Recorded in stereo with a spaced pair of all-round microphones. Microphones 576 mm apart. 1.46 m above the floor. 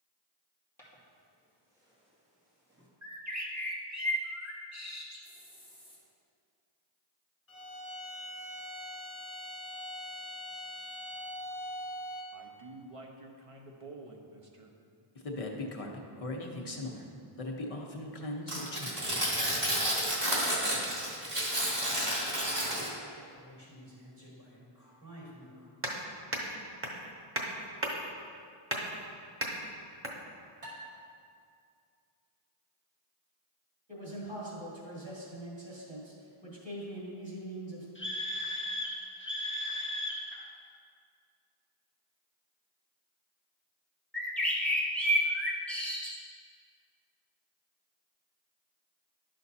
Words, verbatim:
I do like your kind of bowling, mister. If the bed be carpet or anything similar, let it be often cleansed or changed. It was impossible to resist an insistence, which gave me an easy means of...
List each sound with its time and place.
0.8 s footsteps: 5° left (ahead or behind), 2.5 m; by 2.9 s 20° right (ahead or behind), 1.9 m
3.0 s a bird: 30° right (ahead or behind), 1.1 m
5.2 s a hiss: 10° left (ahead or behind), 1.9 m
7.5 s a violin: 80° left, 1.4 m
12.3 s a man speaking: 65° right (ahead or behind), 1.0 m
15.2 s a man speaking: 75° left (ahead or behind), 1.0 m
18.5 s tearing paper: 60° right (ahead or behind), 1.7 m
23.1 s a man speaking: 85° right, 3 m
25.8 s hammering: 20° right (ahead or behind), 1.0 m
30.6 s dishes clattering: 70° right (ahead or behind), 2 m
33.9 s a man speaking: 75° right (ahead or behind), 2.5 m
38.0 s a scream: 20° left (ahead or behind), 1.5 m
44.1 s a bird: centre (ahead or behind), 0.9 m